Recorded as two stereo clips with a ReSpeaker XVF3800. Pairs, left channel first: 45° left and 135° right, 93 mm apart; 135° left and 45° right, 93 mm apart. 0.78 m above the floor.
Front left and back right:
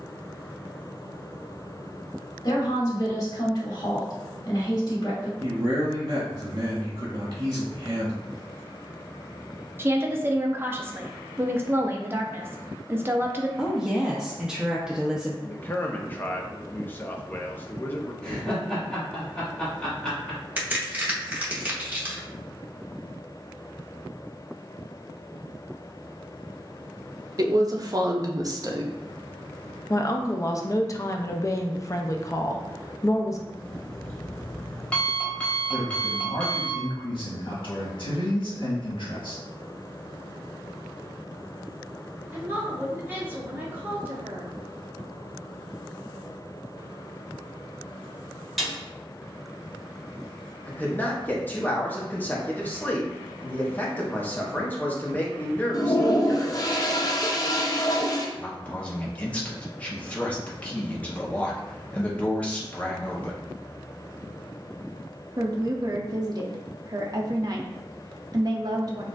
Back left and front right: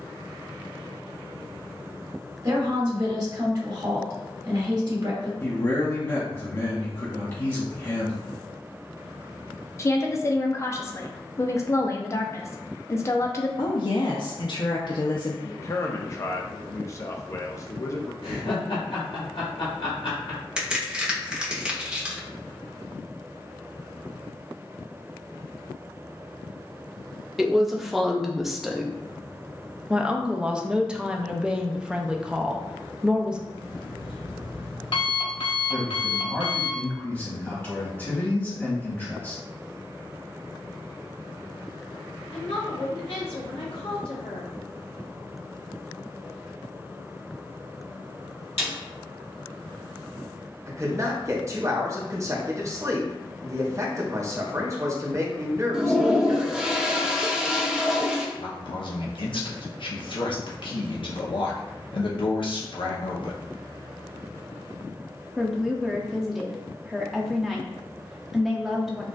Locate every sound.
2.4 s a woman speaking: straight ahead, 2 m
5.4 s a man speaking: 175° right, 1.7 m
9.8 s a woman speaking: 175° left, 0.6 m
13.6 s a woman speaking: 145° left, 0.7 m
15.4 s a man speaking: 105° left, 0.7 m
18.2 s laughter: 125° left, 1.9 m
20.6 s a crack: 105° right, 0.9 m
27.4 s a woman speaking: 130° right, 0.6 m
29.9 s a woman speaking: 30° left, 0.5 m
33.5 s an alarm clock: 125° left, 1.4 m
35.7 s a man speaking: 65° left, 1.4 m
42.3 s a woman speaking: 160° left, 1.3 m
48.6 s a snare drum: 135° left, 1.5 m
50.7 s a man speaking: 15° right, 1.0 m
55.7 s a toilet flushing: 30° left, 0.7 m
58.4 s a man speaking: 120° left, 0.9 m
65.4 s a woman speaking: 135° right, 0.5 m